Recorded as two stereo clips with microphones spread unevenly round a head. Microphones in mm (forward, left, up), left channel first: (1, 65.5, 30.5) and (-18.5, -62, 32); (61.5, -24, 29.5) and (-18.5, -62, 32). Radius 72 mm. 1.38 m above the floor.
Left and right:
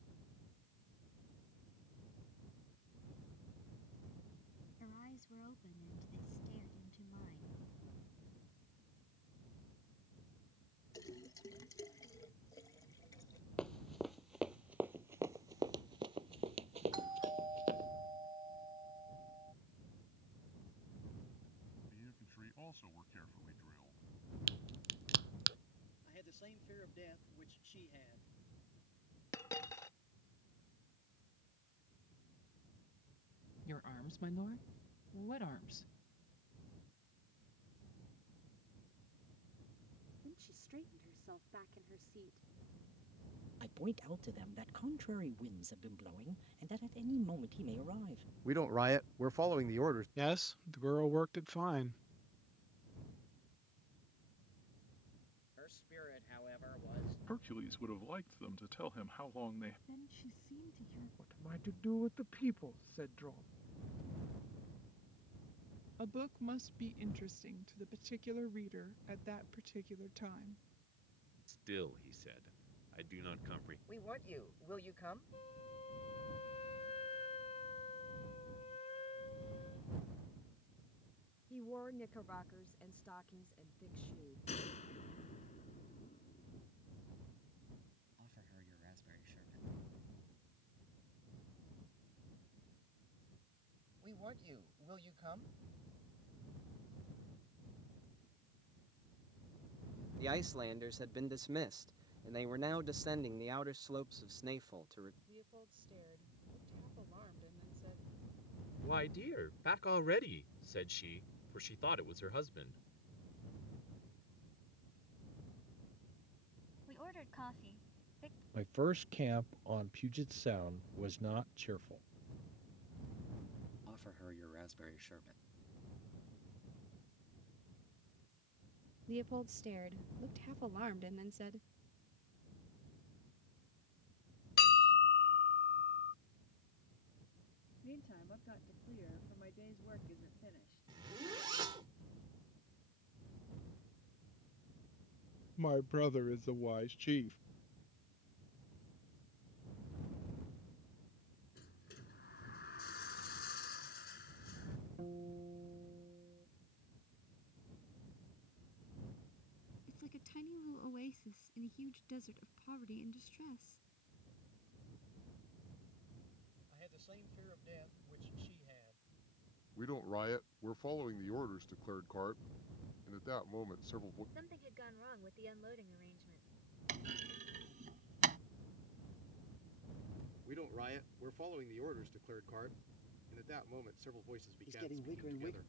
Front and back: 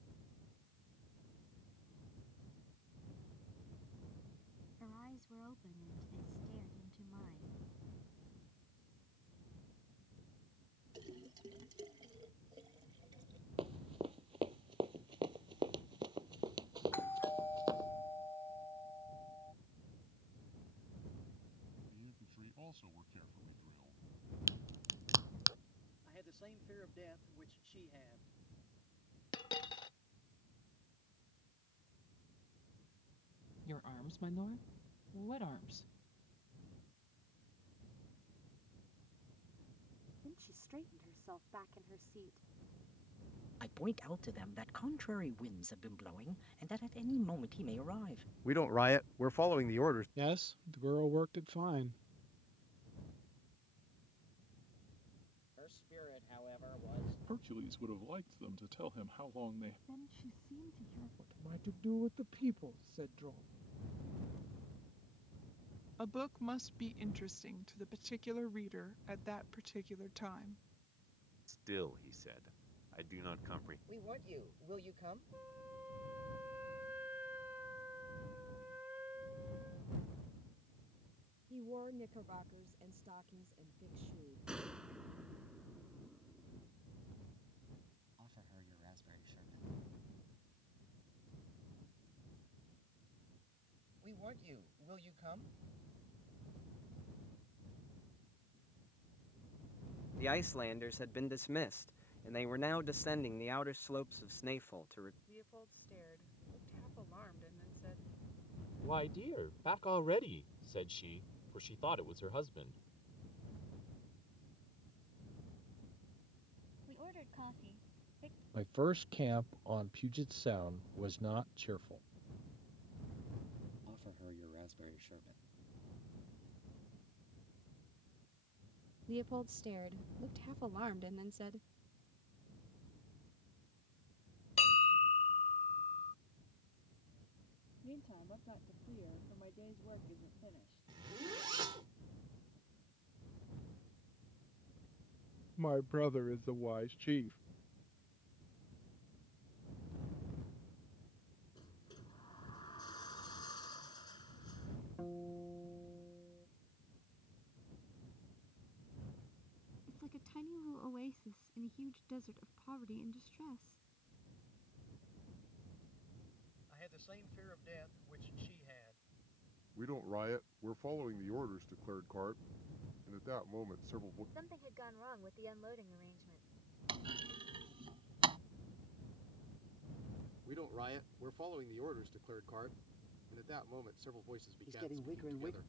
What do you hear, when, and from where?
4.8 s a woman speaking: 115° left; by 7.6 s 120° left
10.9 s a splash: 145° left
13.6 s running footsteps: 165° left; by 17.9 s 115° right
16.9 s a doorbell: 40° right
21.9 s a man speaking: 155° left
24.5 s a crack: 100° right
26.0 s a man speaking: 110° left
29.3 s a dropped coin: 15° left
33.6 s a woman speaking: 55° left
40.2 s a woman speaking: 90° right
43.6 s a man speaking: 55° right
48.5 s a man speaking: 35° right
50.2 s a man speaking: 170° left
55.6 s a man speaking: 65° left
57.3 s a man speaking: 160° left
59.9 s a woman speaking: 110° left
61.2 s a woman speaking: 160° left
66.0 s a woman speaking: 65° right
71.5 s a man speaking: 95° right
73.9 s a man speaking: 160° left
75.3 s a flute: 125° left
81.5 s a woman speaking: 160° left
84.5 s a gunshot: 120° left
88.2 s a man speaking: 120° right
94.0 s a man speaking: 155° right
100.2 s a man speaking: 40° right
105.3 s a woman speaking: 45° right
108.8 s a man speaking: 80° left
116.9 s a woman speaking: 165° left
118.5 s a man speaking: 130° right
123.9 s a man speaking: 170° left
129.1 s a woman speaking: 135° right
134.6 s a bell: 70° left
137.8 s a woman speaking: 65° left
140.9 s a zipper: 145° right
145.6 s a woman speaking: 100° left
151.6 s a sliding door: 90° left
155.0 s a guitar: 65° right
159.9 s a woman speaking: 110° left
166.7 s a man speaking: 50° right
169.8 s a man speaking: 140° left
174.3 s a woman speaking: 100° right
176.9 s a clunk: 130° right
180.5 s a man speaking: 130° right
184.7 s a man speaking: 115° left